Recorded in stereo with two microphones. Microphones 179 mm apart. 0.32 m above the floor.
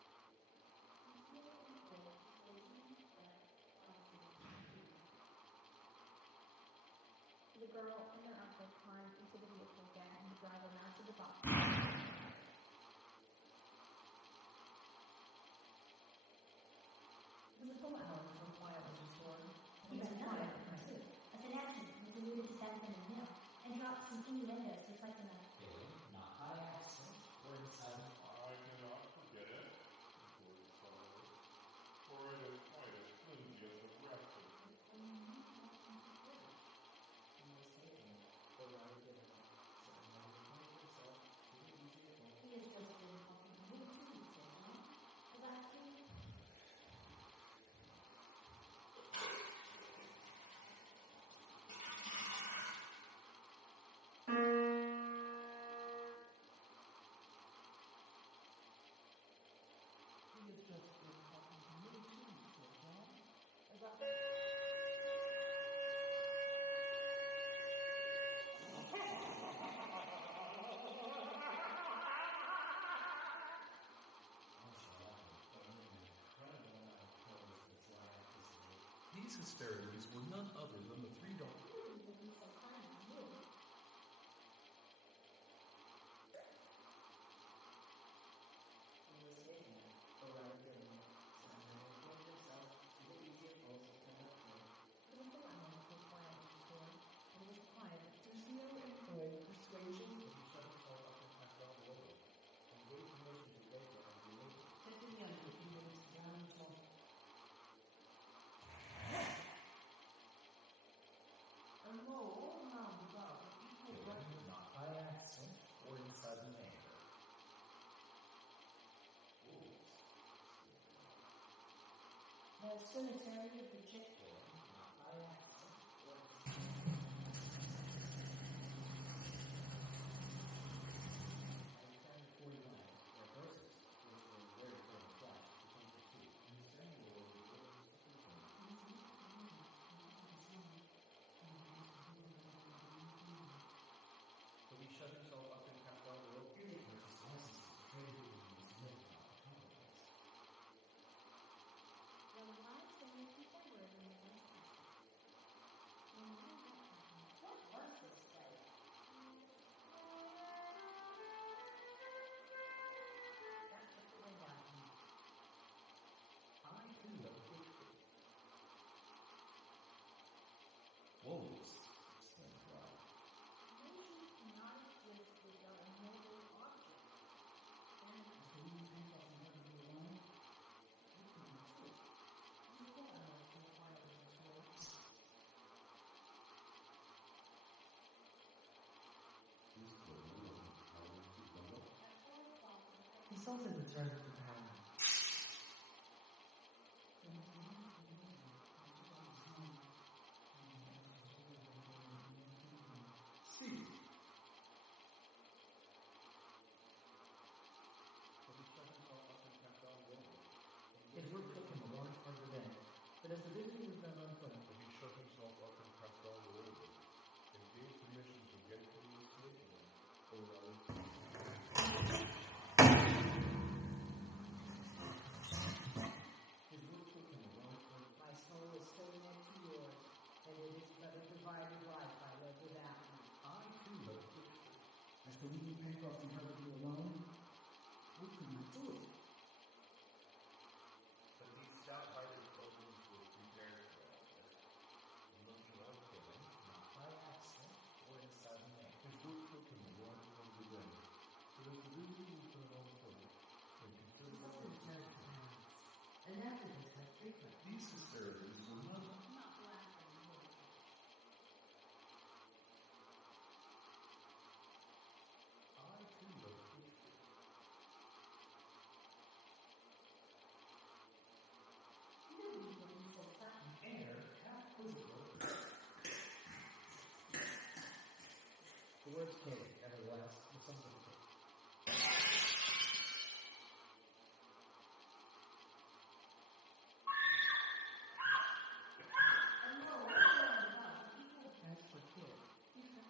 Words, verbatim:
The girl and her uncle climbed into the vehicle again, and the driver mounted the box. It was a full hour before quiet was restored. It was quiet, too. As an accident, with alluded to Seventh and Hill, and dropped some innuendos reflecting on it. Not by accident, or in Seventh. I cannot forget it, retorted Charles, for it is quite as flimsy as the rest of it. These hysterics were none other than the three daughters. He was taken for rather than Sunday, according to himself, to the easier post to come up to. It was a while until quiet was restored, and it was quiet to Zio employed persuasion. He shut himself up and packed up the road, and gave permission to Edgar and the neighbor. Taking young if he went down himself. Not by accident or in sudden anger. Wolves. The cemetery of the chick killing, not by accident or in sudden I returned to forty miles, where horses, which were very full of flesh, became to two. And the same was the wolves of the return. It was not the river, and took off his helmet, and against the door of the So he shut himself up in Castel Road. Here they purchased licenses to trade with Indians and lived out the commonplace. Well, the lives that you keep that word when you're going to Castle. No matter what happens, what was this place? That's what the wind out of me. I too love a big thing. Wolves, exclaimed Rob. Not exist without a mobile object. And so you think I'll never be alone? You couldn't see it. You thought I was so quiet as a soul. Consulted the turn of the town. See. His work took him a large part of the day, but as the visitor was done on foot, he shut himself up in Castel Road and gave permission to get to the estate or rather. His work took him a large part. My soul is so next to yours, and it is but a divided life I live without you. I too have a picture. As to leave Pencroft and her to be alone, we could not do it. But these stout-hearted soldiers were prepared for all this, looking old given, not by accident or in sudden anger. His work took him a large part of the day, but as the visitor was done on foot, they considered the returned to town, and after this had frequent. These hysterics were none not laughing more. I too love a picture. Air, half physical. The words came, nevertheless, with some difficulty. And no, what about the people as for kids?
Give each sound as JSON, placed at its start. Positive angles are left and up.
{"t": 1.0, "sound": "a woman speaking", "side_deg": 15, "distance_m": 3.0}
{"t": 4.3, "sound": "an explosion", "side_deg": 5, "distance_m": 3.0}
{"t": 7.5, "sound": "a woman speaking", "side_deg": -30, "distance_m": 1.1}
{"t": 11.4, "sound": "an explosion", "side_deg": 10, "distance_m": 0.8}
{"t": 17.6, "sound": "a woman speaking", "side_deg": -40, "distance_m": 1.7}
{"t": 19.9, "sound": "a woman speaking", "side_deg": -45, "distance_m": 1.7}
{"t": 25.5, "sound": "a man speaking", "side_deg": -30, "distance_m": 3.0}
{"t": 28.2, "sound": "a man speaking", "side_deg": -45, "distance_m": 1.6}
{"t": 34.6, "sound": "a woman speaking", "side_deg": -55, "distance_m": 1.9}
{"t": 37.4, "sound": "a man speaking", "side_deg": -45, "distance_m": 1.4}
{"t": 42.4, "sound": "a woman speaking", "side_deg": 50, "distance_m": 2.5}
{"t": 46.1, "sound": "breathing", "side_deg": 50, "distance_m": 2.5}
{"t": 49.0, "sound": "dishes clattering", "side_deg": 45, "distance_m": 0.9}
{"t": 54.3, "sound": "a piano", "side_deg": -55, "distance_m": 1.9}
{"t": 60.3, "sound": "a woman speaking", "side_deg": -35, "distance_m": 1.3}
{"t": 64.0, "sound": "a violin", "side_deg": 15, "distance_m": 1.5}
{"t": 68.5, "sound": "laughter", "side_deg": -20, "distance_m": 1.5}
{"t": 74.6, "sound": "a man speaking", "side_deg": -50, "distance_m": 2.0}
{"t": 79.1, "sound": "a man speaking", "side_deg": -5, "distance_m": 1.0}
{"t": 81.6, "sound": "a woman speaking", "side_deg": 25, "distance_m": 0.9}
{"t": 86.3, "sound": "dripping", "side_deg": 25, "distance_m": 1.2}
{"t": 89.1, "sound": "a man speaking", "side_deg": -45, "distance_m": 2.5}
{"t": 95.1, "sound": "a woman speaking", "side_deg": 0, "distance_m": 0.9}
{"t": 98.2, "sound": "a woman speaking", "side_deg": 0, "distance_m": 1.1}
{"t": 100.2, "sound": "a man speaking", "side_deg": 30, "distance_m": 1.0}
{"t": 104.8, "sound": "a woman speaking", "side_deg": -45, "distance_m": 1.4}
{"t": 108.6, "sound": "a zipper", "side_deg": 30, "distance_m": 2.5}
{"t": 111.8, "sound": "a woman speaking", "side_deg": -45, "distance_m": 1.8}
{"t": 113.8, "sound": "a man speaking", "side_deg": -15, "distance_m": 1.3}
{"t": 119.4, "sound": "a man speaking", "side_deg": -25, "distance_m": 2.5}
{"t": 122.6, "sound": "a woman speaking", "side_deg": -45, "distance_m": 1.8}
{"t": 124.1, "sound": "a man speaking", "side_deg": -10, "distance_m": 2.5}
{"t": 126.5, "sound": "writing", "side_deg": -55, "distance_m": 0.5}
{"t": 131.7, "sound": "a man speaking", "side_deg": 30, "distance_m": 1.3}
{"t": 136.4, "sound": "a man speaking", "side_deg": 55, "distance_m": 3.0}
{"t": 138.6, "sound": "a woman speaking", "side_deg": -50, "distance_m": 1.4}
{"t": 144.7, "sound": "a man speaking", "side_deg": -5, "distance_m": 1.3}
{"t": 146.5, "sound": "a man speaking", "side_deg": -55, "distance_m": 3.0}
{"t": 152.3, "sound": "a woman speaking", "side_deg": -20, "distance_m": 0.9}
{"t": 157.4, "sound": "a woman speaking", "side_deg": 5, "distance_m": 2.5}
{"t": 159.1, "sound": "a flute", "side_deg": 55, "distance_m": 2.0}
{"t": 163.7, "sound": "a man speaking", "side_deg": 10, "distance_m": 1.2}
{"t": 166.6, "sound": "a man speaking", "side_deg": -5, "distance_m": 0.9}
{"t": 171.2, "sound": "a man speaking", "side_deg": -35, "distance_m": 1.4}
{"t": 173.7, "sound": "a woman speaking", "side_deg": 30, "distance_m": 1.1}
{"t": 178.4, "sound": "a man speaking", "side_deg": 60, "distance_m": 1.8}
{"t": 182.7, "sound": "a woman speaking", "side_deg": -35, "distance_m": 2.0}
{"t": 184.8, "sound": "a whoosh", "side_deg": 70, "distance_m": 2.0}
{"t": 189.7, "sound": "a man speaking", "side_deg": 45, "distance_m": 2.5}
{"t": 192.0, "sound": "a woman speaking", "side_deg": 45, "distance_m": 1.7}
{"t": 193.3, "sound": "a woman speaking", "side_deg": -15, "distance_m": 1.2}
{"t": 195.0, "sound": "breaking glass", "side_deg": 10, "distance_m": 1.2}
{"t": 197.2, "sound": "a woman speaking", "side_deg": 15, "distance_m": 1.8}
{"t": 203.4, "sound": "a man speaking", "side_deg": 40, "distance_m": 1.2}
{"t": 208.5, "sound": "a man speaking", "side_deg": -25, "distance_m": 1.2}
{"t": 211.2, "sound": "a man speaking", "side_deg": -5, "distance_m": 1.1}
{"t": 214.7, "sound": "a man speaking", "side_deg": 0, "distance_m": 1.0}
{"t": 218.9, "sound": "a man speaking", "side_deg": 30, "distance_m": 1.0}
{"t": 220.9, "sound": "a door slam", "side_deg": -20, "distance_m": 0.6}
{"t": 226.7, "sound": "a man speaking", "side_deg": -45, "distance_m": 1.2}
{"t": 228.2, "sound": "a woman speaking", "side_deg": 20, "distance_m": 1.0}
{"t": 233.4, "sound": "a man speaking", "side_deg": -10, "distance_m": 1.3}
{"t": 235.2, "sound": "a man speaking", "side_deg": -25, "distance_m": 1.5}
{"t": 241.4, "sound": "a man speaking", "side_deg": 15, "distance_m": 1.3}
{"t": 246.0, "sound": "a man speaking", "side_deg": -5, "distance_m": 1.0}
{"t": 249.0, "sound": "a man speaking", "side_deg": 15, "distance_m": 1.2}
{"t": 254.3, "sound": "a woman speaking", "side_deg": -50, "distance_m": 3.0}
{"t": 257.6, "sound": "a man speaking", "side_deg": 45, "distance_m": 1.2}
{"t": 259.3, "sound": "a woman speaking", "side_deg": 0, "distance_m": 1.5}
{"t": 265.8, "sound": "a man speaking", "side_deg": 20, "distance_m": 1.5}
{"t": 272.3, "sound": "a woman speaking", "side_deg": 10, "distance_m": 2.0}
{"t": 273.6, "sound": "a man speaking", "side_deg": 60, "distance_m": 1.6}
{"t": 275.3, "sound": "chewing", "side_deg": 50, "distance_m": 3.0}
{"t": 279.1, "sound": "a man speaking", "side_deg": -25, "distance_m": 1.1}
{"t": 281.9, "sound": "breaking glass", "side_deg": 50, "distance_m": 0.9}
{"t": 287.1, "sound": "a scream", "side_deg": -10, "distance_m": 0.9}
{"t": 289.6, "sound": "a woman speaking", "side_deg": 50, "distance_m": 3.0}
{"t": 291.6, "sound": "a woman speaking", "side_deg": -25, "distance_m": 1.0}